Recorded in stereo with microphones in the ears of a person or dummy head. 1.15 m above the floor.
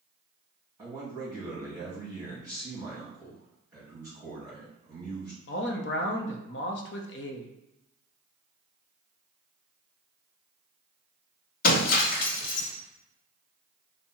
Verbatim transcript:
I went regularly every year to see my uncle, at whose court I amused. All embrowned and mossed with age.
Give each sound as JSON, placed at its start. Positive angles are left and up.
{"t": 0.8, "sound": "a man speaking", "side_deg": -25, "distance_m": 1.8}
{"t": 5.5, "sound": "a man speaking", "side_deg": 55, "distance_m": 0.7}
{"t": 11.6, "sound": "breaking glass", "side_deg": 60, "distance_m": 1.2}